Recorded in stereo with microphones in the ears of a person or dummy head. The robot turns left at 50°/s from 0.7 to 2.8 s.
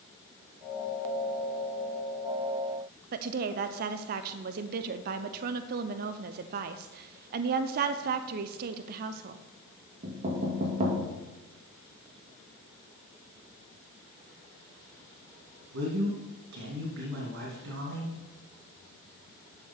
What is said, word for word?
But today that satisfaction was embittered by Matrona Filimonovna's advice and the unsatisfactory state of the household. Will you, can you be my wife, darling?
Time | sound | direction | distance
3.1 | a woman speaking | 55° right (ahead or behind) | 0.6 m
10.0 | knocking | 45° right (ahead or behind) | 2 m
15.7 | a man speaking | 70° right (ahead or behind) | 2.5 m